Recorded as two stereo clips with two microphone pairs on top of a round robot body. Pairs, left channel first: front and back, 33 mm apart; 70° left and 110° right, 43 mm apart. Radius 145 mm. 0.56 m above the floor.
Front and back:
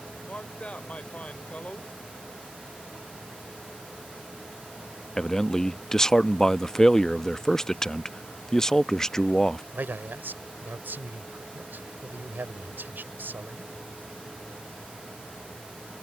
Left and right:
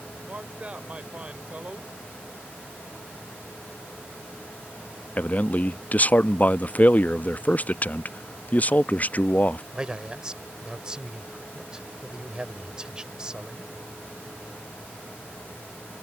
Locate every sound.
0.2 s a man speaking: 50° right
5.2 s a man speaking: 75° left
9.7 s a man speaking: straight behind